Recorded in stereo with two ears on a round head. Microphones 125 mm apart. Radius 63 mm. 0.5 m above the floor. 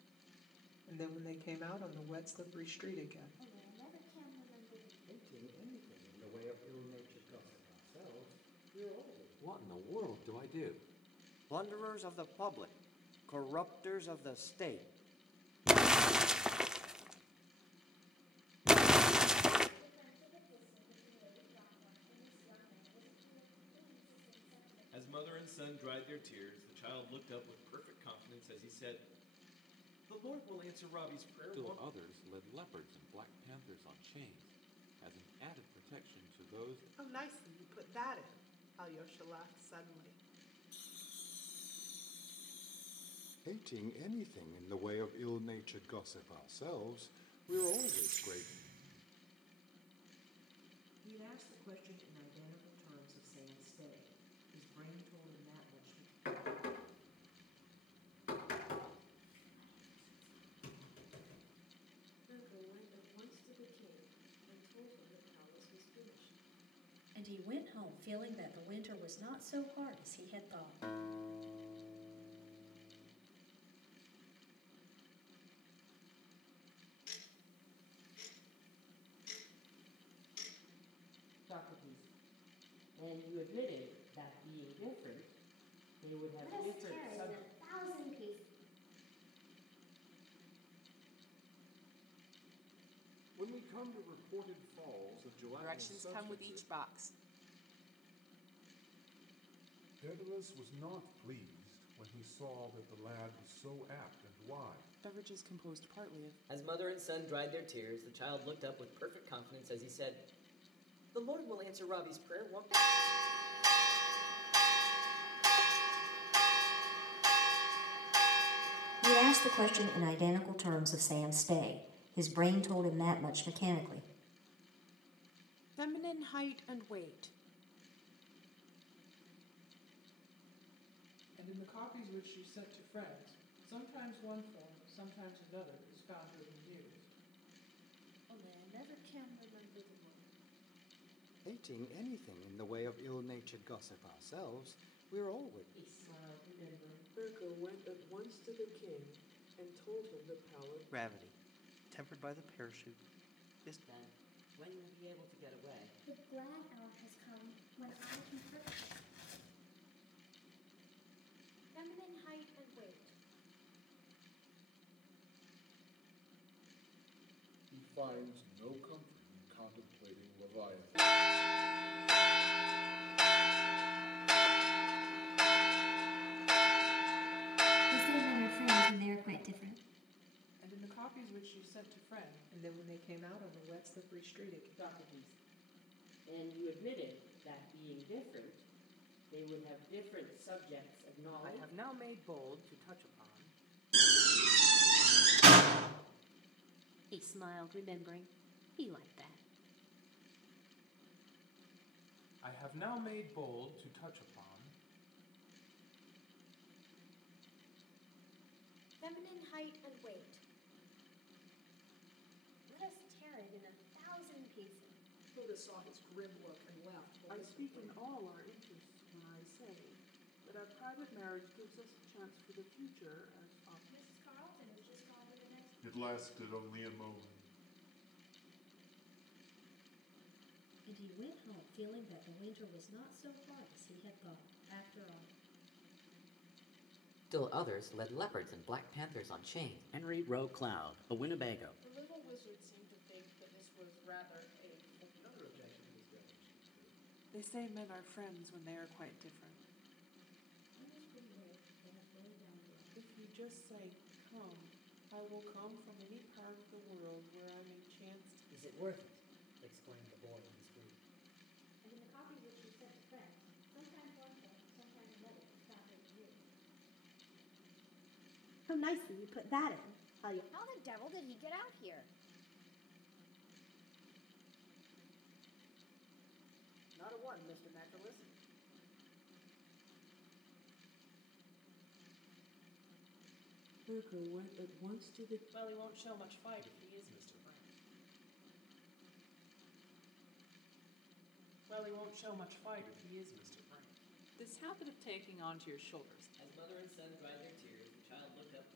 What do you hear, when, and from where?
0.9 s a woman speaking: 20° left (ahead or behind), 1.6 m
3.4 s a woman speaking: 25° left (ahead or behind), 4 m
5.1 s a man speaking: 10° left (ahead or behind), 6.5 m
9.4 s a man speaking: 35° left (ahead or behind), 1.3 m
11.5 s a man speaking: 15° left (ahead or behind), 0.8 m
15.7 s an explosion: 5° right (ahead or behind), 0.5 m
19.8 s a woman speaking: 45° left (ahead or behind), 9.5 m
24.9 s a man speaking: 65° left (ahead or behind), 3.5 m
31.5 s a man speaking: 35° right (ahead or behind), 0.9 m
37.0 s a woman speaking: 5° right (ahead or behind), 1.9 m
40.7 s laughter: 80° left, 5 m
43.5 s a man speaking: 30° left (ahead or behind), 0.9 m
47.5 s a squeak: 60° right (ahead or behind), 0.6 m
51.0 s a woman speaking: 10° right (ahead or behind), 5 m
56.2 s knocking: 60° left (ahead or behind), 5 m
62.3 s a woman speaking: 55° left (ahead or behind), 6.5 m
67.2 s a woman speaking: 70° right (ahead or behind), 2 m
70.8 s a guitar: 25° left (ahead or behind), 1.7 m
77.1 s ticking: 60° left (ahead or behind), 5.5 m
81.5 s a man speaking: 35° left (ahead or behind), 3.5 m
86.4 s a woman speaking: 5° left (ahead or behind), 9.5 m
93.4 s a man speaking: 35° right (ahead or behind), 4 m
95.6 s a woman speaking: 20° right (ahead or behind), 0.7 m
100.0 s a man speaking: 25° right (ahead or behind), 1.5 m
105.0 s a woman speaking: 30° right (ahead or behind), 0.7 m
106.5 s a man speaking: 25° right (ahead or behind), 1.5 m
112.7 s a bell: 25° right (ahead or behind), 1.2 m
119.0 s a woman speaking: 20° right (ahead or behind), 3 m
125.8 s a woman speaking: 25° left (ahead or behind), 0.8 m
131.3 s a woman speaking: 35° left (ahead or behind), 7 m
138.3 s a woman speaking: 55° right (ahead or behind), 3.5 m
141.4 s a man speaking: 25° left (ahead or behind), 0.8 m
145.7 s a woman speaking: 70° left (ahead or behind), 9 m
147.2 s a woman speaking: 15° left (ahead or behind), 1.6 m
150.9 s a man speaking: centre (ahead or behind), 0.7 m
153.9 s a man speaking: 15° right (ahead or behind), 3.5 m
156.1 s a woman speaking: 75° left (ahead or behind), 8 m
157.9 s scissors: 80° left, 2 m
161.7 s a woman speaking: 10° left (ahead or behind), 2 m
167.7 s a man speaking: 50° right (ahead or behind), 2.5 m
170.9 s a bell: 5° right (ahead or behind), 0.6 m
177.9 s a woman speaking: 75° right (ahead or behind), 4.5 m
180.6 s a woman speaking: 55° left (ahead or behind), 3.5 m
182.5 s a woman speaking: 5° left (ahead or behind), 6.5 m
184.8 s a man speaking: 75° left (ahead or behind), 7 m
191.4 s a man speaking: 15° right (ahead or behind), 0.9 m
193.9 s a door slam: 45° right (ahead or behind), 4 m
197.1 s a woman speaking: 5° right (ahead or behind), 0.9 m
202.4 s a man speaking: 35° left (ahead or behind), 3 m
209.0 s a woman speaking: 25° left (ahead or behind), 1.9 m
212.7 s a woman speaking: 50° right (ahead or behind), 2.5 m
215.3 s a woman speaking: 75° left (ahead or behind), 5 m
217.3 s a woman speaking: 30° left (ahead or behind), 1.4 m
223.9 s a woman speaking: 75° left (ahead or behind), 9 m
225.8 s a man speaking: 25° left (ahead or behind), 4 m
230.9 s a woman speaking: 45° left (ahead or behind), 5 m
237.3 s a man speaking: 30° left (ahead or behind), 1.5 m
239.9 s a man speaking: 20° left (ahead or behind), 0.8 m
241.8 s a woman speaking: 35° left (ahead or behind), 3 m
245.2 s a man speaking: 75° left (ahead or behind), 6.5 m
247.3 s a woman speaking: 10° left (ahead or behind), 1.0 m
250.8 s a woman speaking: 80° left, 5 m
252.9 s a woman speaking: 50° right (ahead or behind), 2.5 m
258.5 s a man speaking: 40° right (ahead or behind), 1.8 m
261.8 s a woman speaking: 15° left (ahead or behind), 8 m
268.7 s a woman speaking: 30° left (ahead or behind), 0.9 m
270.5 s a woman speaking: 30° left (ahead or behind), 0.7 m
276.9 s a man speaking: 15° left (ahead or behind), 2 m
283.9 s a woman speaking: 40° right (ahead or behind), 4 m
285.5 s a woman speaking: 40° left (ahead or behind), 2.5 m
291.7 s a woman speaking: 25° right (ahead or behind), 4 m
294.4 s a woman speaking: 40° left (ahead or behind), 1.1 m
296.4 s a man speaking: 60° left (ahead or behind), 9 m